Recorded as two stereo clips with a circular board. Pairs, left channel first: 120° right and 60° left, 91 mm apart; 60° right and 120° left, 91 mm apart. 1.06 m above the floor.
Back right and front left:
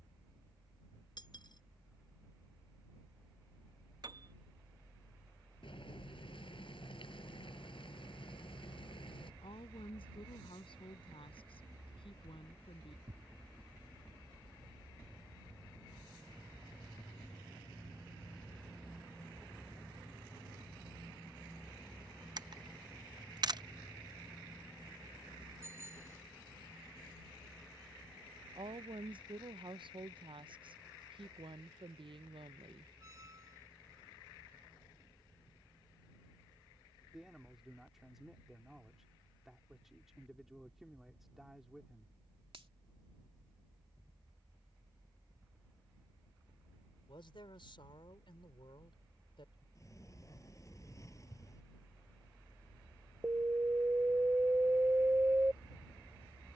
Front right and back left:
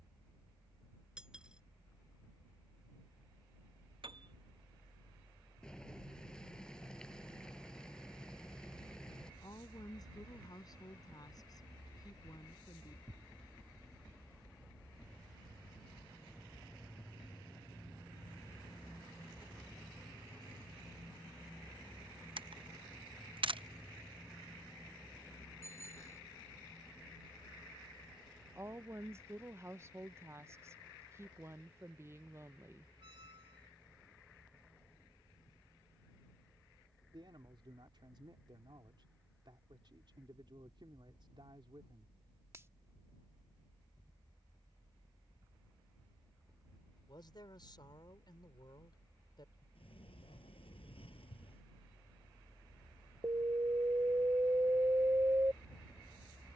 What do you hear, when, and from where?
1.2 s cutlery clinking: 160° right
4.0 s a piano: 100° left
5.6 s boiling: 140° right
9.4 s a woman speaking: 105° right
13.1 s tearing paper: 15° left
22.4 s a camera shutter: 100° left
25.6 s a bicycle bell: straight ahead
28.6 s a woman speaking: 60° left
33.0 s a squeak: 105° left
37.1 s a man speaking: 145° left
42.5 s a finger snap: 60° left
47.1 s a woman speaking: 95° right
49.8 s a sliding door: 65° right
53.2 s an alarm: 105° left